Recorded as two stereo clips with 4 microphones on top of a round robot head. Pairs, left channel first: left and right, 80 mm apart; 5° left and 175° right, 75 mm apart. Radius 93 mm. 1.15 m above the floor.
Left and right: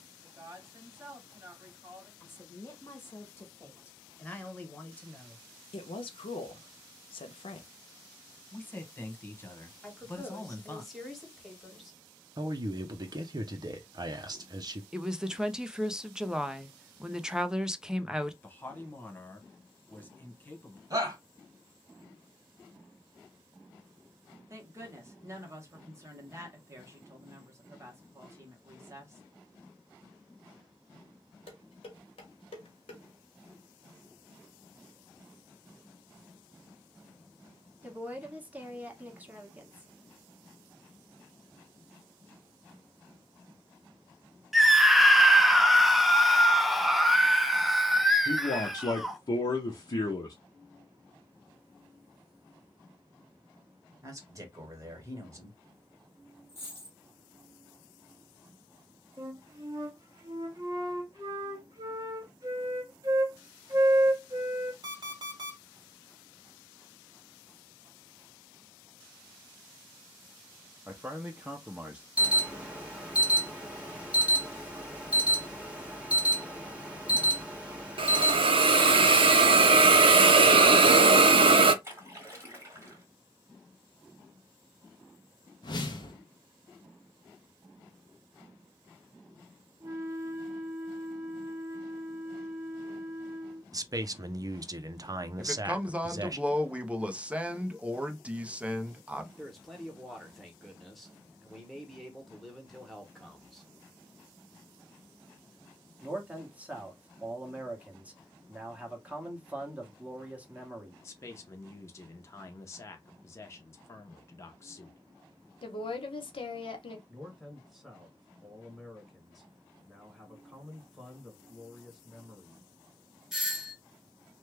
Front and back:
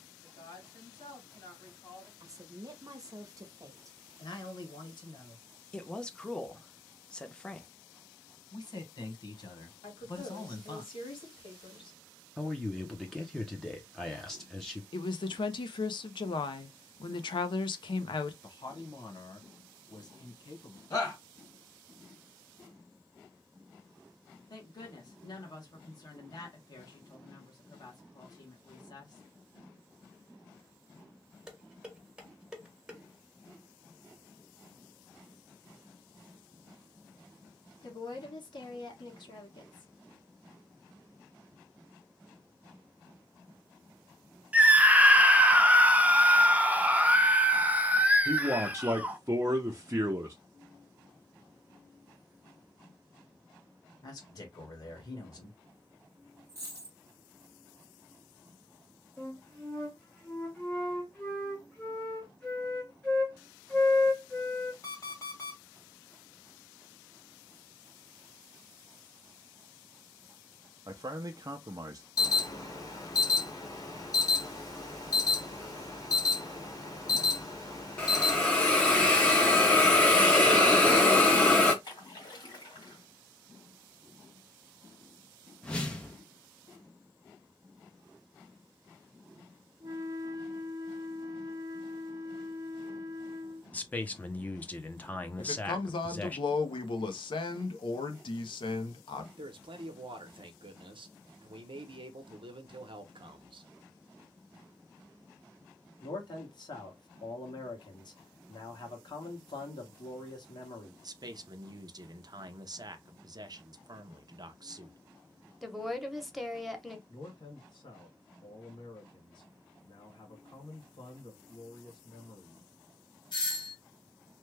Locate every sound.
0.2 s a woman speaking: 30° right, 1.8 m
2.2 s a woman speaking: 145° left, 1.0 m
4.2 s a man speaking: 15° left, 1.2 m
5.7 s a woman speaking: 80° left, 0.7 m
8.5 s a man speaking: 25° left, 1.2 m
9.8 s a woman speaking: straight ahead, 1.6 m
12.4 s a man speaking: 85° right, 0.6 m
14.9 s a woman speaking: 10° right, 0.6 m
18.4 s a man speaking: 20° left, 1.3 m
20.9 s a shout: 50° right, 1.9 m
24.5 s a woman speaking: 35° right, 1.1 m
31.5 s dishes clattering: 100° left, 1.1 m
37.8 s a woman speaking: 20° right, 1.5 m
44.5 s a scream: 175° right, 0.7 m
48.2 s a man speaking: 125° left, 0.8 m
54.0 s a man speaking: 40° right, 1.8 m
56.5 s a dropped coin: 150° left, 0.8 m
59.2 s a flute: 75° right, 0.6 m
64.8 s an alarm clock: 60° right, 1.3 m
70.9 s a man speaking: 160° right, 0.6 m
72.2 s an alarm: 20° right, 1.6 m
78.0 s a hiss: 80° right, 0.6 m
81.8 s a splash: 35° right, 1.8 m
85.6 s a whoosh: 75° left, 0.5 m
89.8 s a flute: 140° right, 0.6 m
93.7 s a man speaking: 65° right, 0.7 m
95.4 s a man speaking: 15° right, 0.8 m
99.4 s a man speaking: straight behind, 0.9 m
106.0 s a man speaking: 20° right, 1.5 m
111.0 s a man speaking: 145° left, 0.7 m
115.6 s a woman speaking: 95° left, 1.0 m
117.1 s a man speaking: 5° left, 2.0 m
123.3 s a doorbell: 10° right, 2.0 m